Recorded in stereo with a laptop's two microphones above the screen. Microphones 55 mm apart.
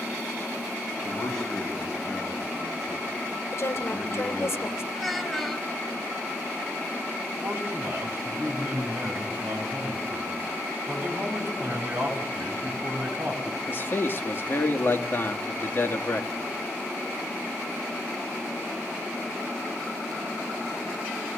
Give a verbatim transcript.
Gentlemen, enjoy this next. For the moment when the officers before they talked. His face was very like that of the dead of Breck.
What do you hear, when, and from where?
1.0 s a man speaking: 10° left (ahead or behind), 7.5 m
3.5 s a woman speaking: 50° left (ahead or behind), 3 m
4.9 s a child speaking: 5° left (ahead or behind), 3 m
7.4 s a man speaking: 30° right (ahead or behind), 7 m
13.7 s a man speaking: 40° left (ahead or behind), 1.9 m